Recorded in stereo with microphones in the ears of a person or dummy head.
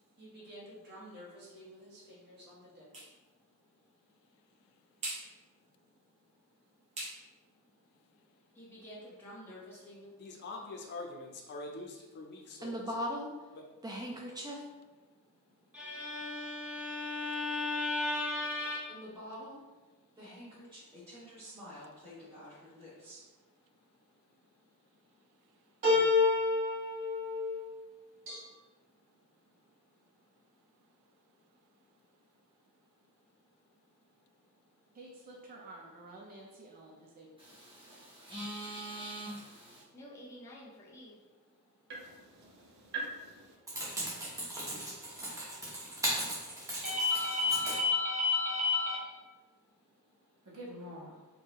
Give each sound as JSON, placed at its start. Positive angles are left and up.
{"t": 0.2, "sound": "a woman speaking", "side_deg": -55, "distance_m": 2.0}
{"t": 2.9, "sound": "a clap", "side_deg": -35, "distance_m": 1.2}
{"t": 8.6, "sound": "a woman speaking", "side_deg": 10, "distance_m": 1.6}
{"t": 10.2, "sound": "a man speaking", "side_deg": 55, "distance_m": 0.6}
{"t": 12.6, "sound": "a woman speaking", "side_deg": -20, "distance_m": 0.5}
{"t": 15.7, "sound": "a violin", "side_deg": -5, "distance_m": 1.4}
{"t": 18.9, "sound": "a woman speaking", "side_deg": -20, "distance_m": 1.7}
{"t": 20.9, "sound": "a woman speaking", "side_deg": -30, "distance_m": 1.8}
{"t": 25.8, "sound": "a piano", "side_deg": -30, "distance_m": 1.3}
{"t": 28.3, "sound": "a cowbell", "side_deg": -55, "distance_m": 1.8}
{"t": 35.0, "sound": "a woman speaking", "side_deg": -45, "distance_m": 0.5}
{"t": 37.4, "sound": "a phone buzzing", "side_deg": -25, "distance_m": 1.1}
{"t": 39.9, "sound": "a woman speaking", "side_deg": 15, "distance_m": 0.9}
{"t": 41.9, "sound": "ticking", "side_deg": -50, "distance_m": 0.8}
{"t": 43.7, "sound": "typing on a keyboard", "side_deg": -15, "distance_m": 1.0}
{"t": 46.8, "sound": "a ringtone", "side_deg": -30, "distance_m": 0.9}
{"t": 50.5, "sound": "a woman speaking", "side_deg": -80, "distance_m": 1.4}